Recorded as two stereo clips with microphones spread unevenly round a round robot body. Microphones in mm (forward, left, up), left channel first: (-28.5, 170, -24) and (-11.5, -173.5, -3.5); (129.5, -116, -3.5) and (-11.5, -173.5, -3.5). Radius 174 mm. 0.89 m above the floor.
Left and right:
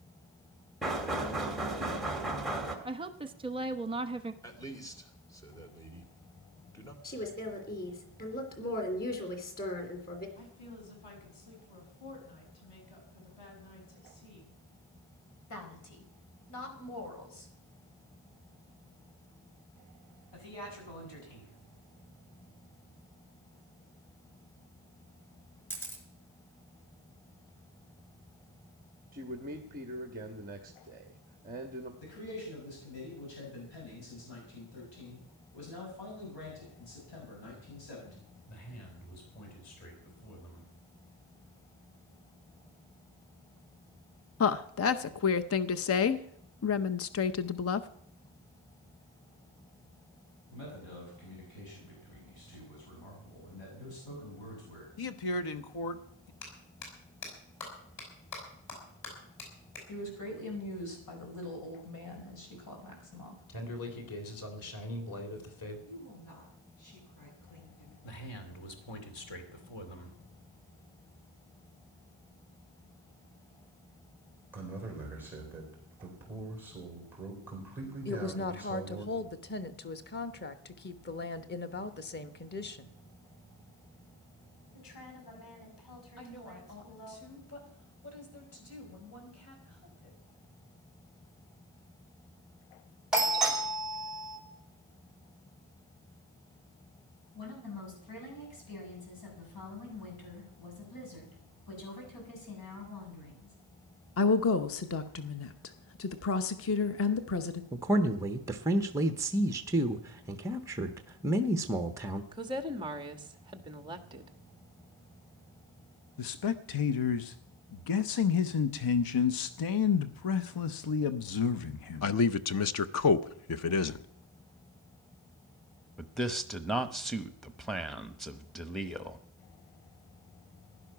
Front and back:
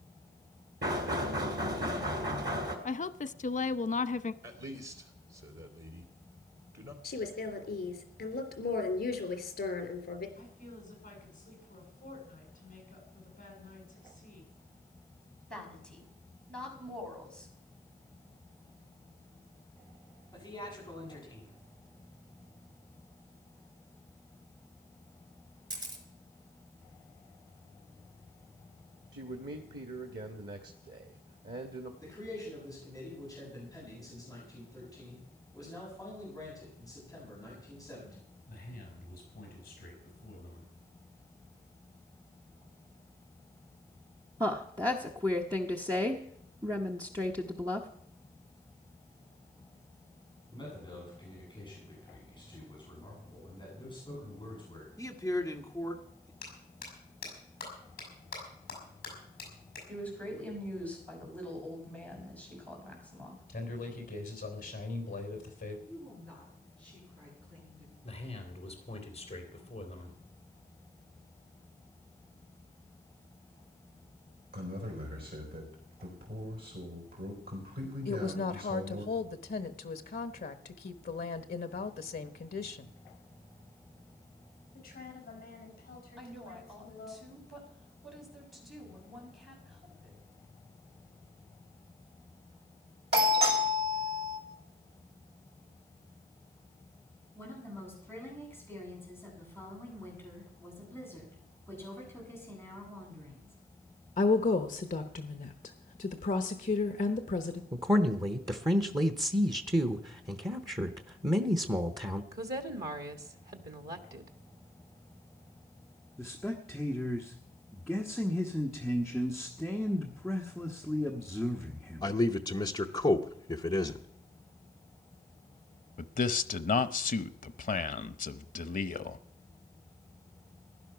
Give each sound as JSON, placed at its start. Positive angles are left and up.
{"t": 0.8, "sound": "knocking", "azimuth_deg": -175, "distance_m": 2.5}
{"t": 2.9, "sound": "a woman speaking", "azimuth_deg": -10, "distance_m": 0.8}
{"t": 4.4, "sound": "a man speaking", "azimuth_deg": 175, "distance_m": 2.5}
{"t": 7.0, "sound": "a woman speaking", "azimuth_deg": 30, "distance_m": 3.0}
{"t": 10.4, "sound": "a woman speaking", "azimuth_deg": 70, "distance_m": 6.0}
{"t": 15.5, "sound": "a woman speaking", "azimuth_deg": 135, "distance_m": 4.0}
{"t": 20.3, "sound": "a man speaking", "azimuth_deg": 105, "distance_m": 7.5}
{"t": 25.7, "sound": "a camera shutter", "azimuth_deg": 175, "distance_m": 3.5}
{"t": 29.1, "sound": "a man speaking", "azimuth_deg": -155, "distance_m": 1.3}
{"t": 32.0, "sound": "a man speaking", "azimuth_deg": 110, "distance_m": 7.0}
{"t": 38.5, "sound": "a man speaking", "azimuth_deg": 50, "distance_m": 5.5}
{"t": 44.4, "sound": "a woman speaking", "azimuth_deg": 130, "distance_m": 0.7}
{"t": 50.5, "sound": "a man speaking", "azimuth_deg": 100, "distance_m": 6.5}
{"t": 55.0, "sound": "a man speaking", "azimuth_deg": 105, "distance_m": 1.3}
{"t": 56.4, "sound": "a clap", "azimuth_deg": 45, "distance_m": 5.5}
{"t": 59.9, "sound": "a woman speaking", "azimuth_deg": 130, "distance_m": 5.5}
{"t": 63.5, "sound": "a man speaking", "azimuth_deg": 55, "distance_m": 3.5}
{"t": 65.9, "sound": "a woman speaking", "azimuth_deg": 130, "distance_m": 8.0}
{"t": 68.0, "sound": "a man speaking", "azimuth_deg": 75, "distance_m": 2.5}
{"t": 74.5, "sound": "a man speaking", "azimuth_deg": -170, "distance_m": 4.0}
{"t": 78.0, "sound": "a woman speaking", "azimuth_deg": 35, "distance_m": 1.0}
{"t": 84.7, "sound": "a woman speaking", "azimuth_deg": 55, "distance_m": 5.5}
{"t": 86.2, "sound": "a woman speaking", "azimuth_deg": 140, "distance_m": 5.5}
{"t": 93.1, "sound": "a doorbell", "azimuth_deg": -175, "distance_m": 4.5}
{"t": 97.3, "sound": "a woman speaking", "azimuth_deg": 120, "distance_m": 7.0}
{"t": 104.2, "sound": "a woman speaking", "azimuth_deg": 50, "distance_m": 0.9}
{"t": 107.7, "sound": "a man speaking", "azimuth_deg": -165, "distance_m": 0.8}
{"t": 112.3, "sound": "a woman speaking", "azimuth_deg": -165, "distance_m": 1.5}
{"t": 116.2, "sound": "a man speaking", "azimuth_deg": 115, "distance_m": 0.8}
{"t": 122.0, "sound": "a man speaking", "azimuth_deg": 75, "distance_m": 0.6}
{"t": 126.0, "sound": "a man speaking", "azimuth_deg": 5, "distance_m": 0.8}